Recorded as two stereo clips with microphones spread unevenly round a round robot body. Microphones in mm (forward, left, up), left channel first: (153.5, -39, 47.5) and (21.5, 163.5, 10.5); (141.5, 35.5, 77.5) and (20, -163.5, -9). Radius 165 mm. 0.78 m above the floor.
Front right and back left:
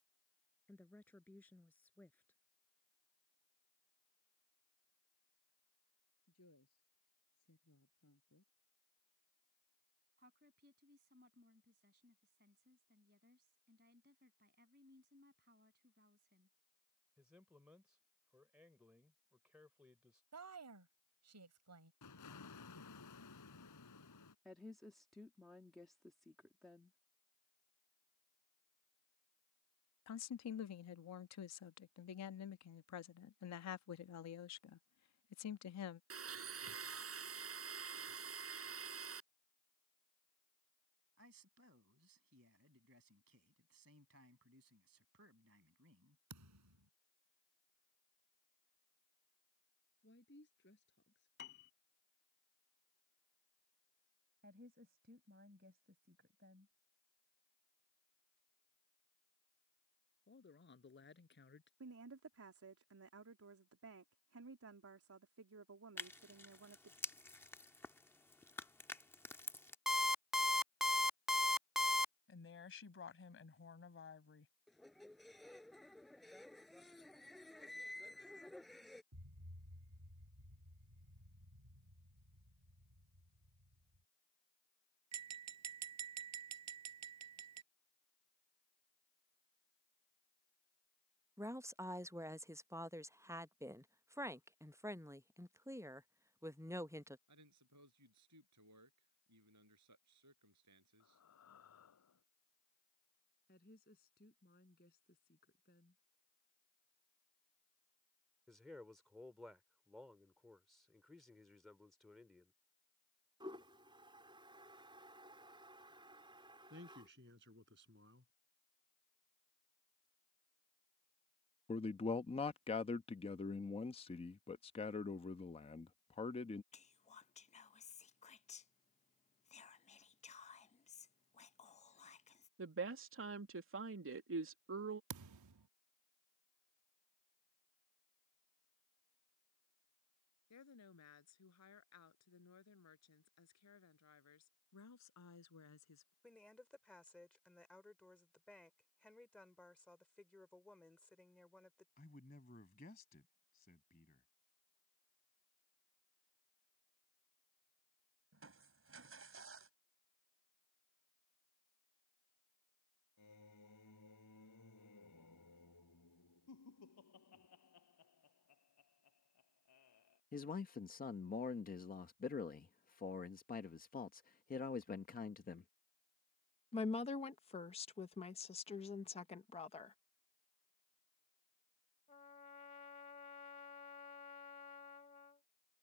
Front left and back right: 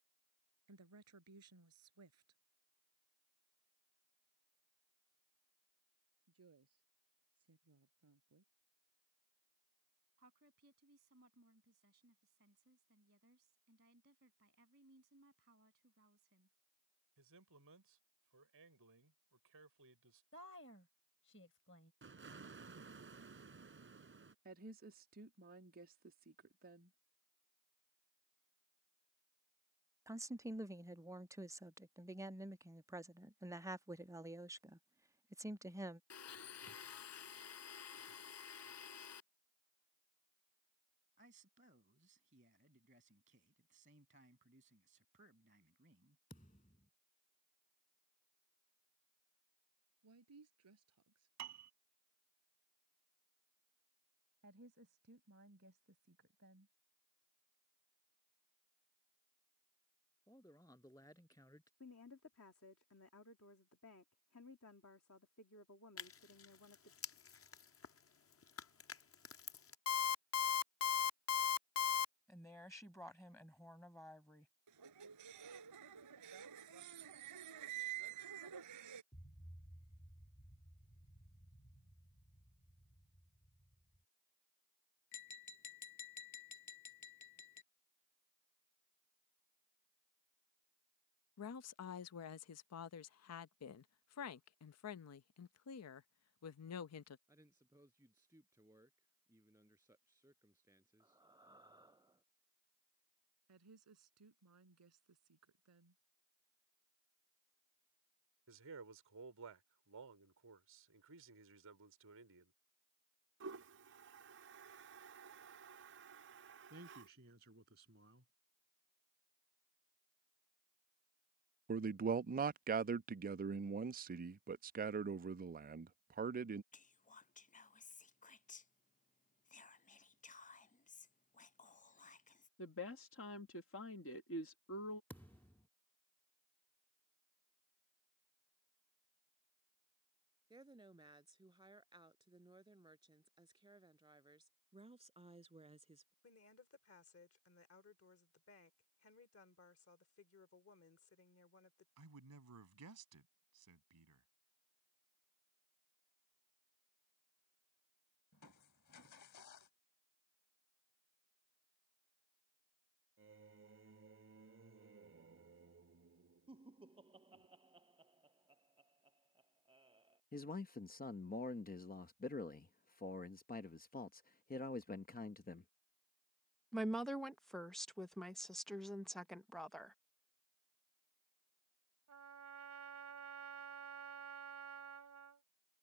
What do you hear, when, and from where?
0.7 s a woman speaking: 140° right
6.3 s a woman speaking: 105° right
10.2 s a woman speaking: 175° right
17.2 s a man speaking: 150° right
20.3 s a woman speaking: 115° left
22.0 s an explosion: 80° right
24.4 s a woman speaking: 150° right
30.1 s a woman speaking: 55° right
36.1 s a blender: 95° left
41.2 s a man speaking: 175° left
46.3 s a thud: 125° left
50.0 s a woman speaking: 115° right
51.4 s a piano: 115° right
54.4 s a woman speaking: 175° right
60.3 s a man speaking: 15° right
61.8 s a woman speaking: 110° left
66.0 s tearing paper: 25° left
69.9 s an alarm clock: 35° left
72.3 s a woman speaking: 20° right
74.7 s a squeak: 145° right
79.1 s an explosion: 135° left
85.1 s tapping: 115° left
91.4 s a woman speaking: 55° left
97.3 s a man speaking: 155° left
101.0 s breathing: 45° right
103.5 s a woman speaking: 120° right
108.5 s a man speaking: 150° right
113.4 s a toilet flushing: 160° right
116.7 s a man speaking: straight behind
121.7 s a man speaking: 130° right
126.7 s whispering: 10° right
132.6 s a woman speaking: 110° left
135.1 s a thud: 140° left
140.5 s a woman speaking: 50° right
144.7 s a woman speaking: 55° right
146.2 s a woman speaking: 30° left
152.0 s a man speaking: 125° right
158.3 s crushing: 90° left
163.2 s singing: 90° right
166.5 s laughter: 55° right
170.3 s a man speaking: 5° right
176.7 s a woman speaking: 100° right
182.1 s a trumpet: 125° right